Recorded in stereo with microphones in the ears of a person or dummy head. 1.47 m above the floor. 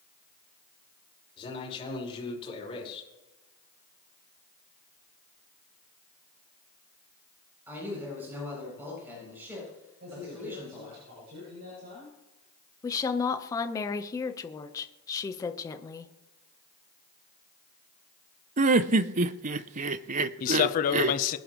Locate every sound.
1.4 s a man speaking: 30° left (ahead or behind), 5.5 m
7.7 s a man speaking: 10° right (ahead or behind), 8.5 m
10.0 s a man speaking: 50° right (ahead or behind), 8 m
12.8 s a woman speaking: 20° left (ahead or behind), 1.1 m
18.6 s laughter: 40° right (ahead or behind), 0.6 m
20.4 s a man speaking: 45° left (ahead or behind), 1.0 m